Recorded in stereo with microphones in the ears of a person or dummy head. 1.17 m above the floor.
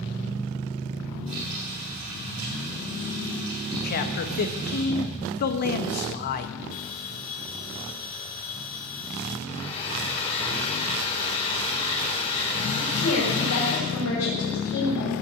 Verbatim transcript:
Chapter fifteen, The Landslide. Here, that's the merchant.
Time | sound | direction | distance
1.3 | frying | 45° right (ahead or behind) | 6.5 m
3.8 | a man speaking | 45° left (ahead or behind) | 1.2 m
6.7 | a bell | 55° left (ahead or behind) | 1.9 m
9.5 | a hair dryer | 40° left (ahead or behind) | 3.5 m
12.8 | a woman speaking | 85° left | 5.5 m